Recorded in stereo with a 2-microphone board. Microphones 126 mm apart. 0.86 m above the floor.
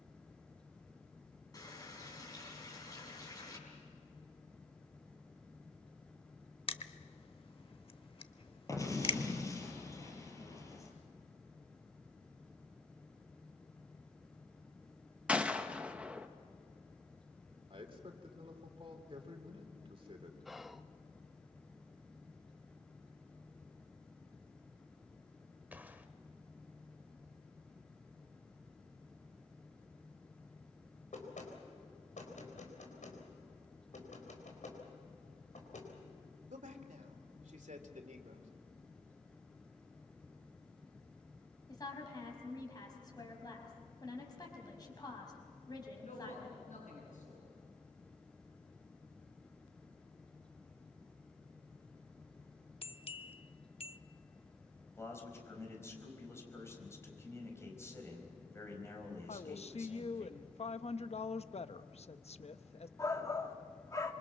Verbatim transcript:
I expect the telephone call every minute to say that. Go back now, she said to the Negroes. They saw her pass and repass the square of glass, when unexpectedly she paused, rigid and silent. Nothing of the sort. Laws which permitted scrupulous persons to communicate sitting very narrowly escaped. I will see you in five hundred dollars better, said Smith. As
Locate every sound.
1.5 s a running tap: 30° left (ahead or behind), 5 m
6.7 s crushing: 45° left (ahead or behind), 0.8 m
8.7 s an explosion: 25° left (ahead or behind), 3.5 m
15.3 s a gunshot: 10° right (ahead or behind), 1.0 m
17.7 s a man speaking: 45° right (ahead or behind), 3 m
20.4 s whispering: centre (ahead or behind), 0.7 m
25.7 s a gunshot: 15° right (ahead or behind), 1.1 m
31.1 s knocking: 85° left, 4 m
36.5 s a man speaking: 80° right, 2.5 m
41.7 s a woman speaking: 30° left (ahead or behind), 5.5 m
46.0 s a man speaking: 80° left, 7.5 m
52.8 s a bell: 50° left (ahead or behind), 0.5 m
55.0 s a man speaking: 20° left (ahead or behind), 4.5 m
59.3 s a woman speaking: 55° left (ahead or behind), 0.8 m
63.0 s a shout: 25° left (ahead or behind), 2.0 m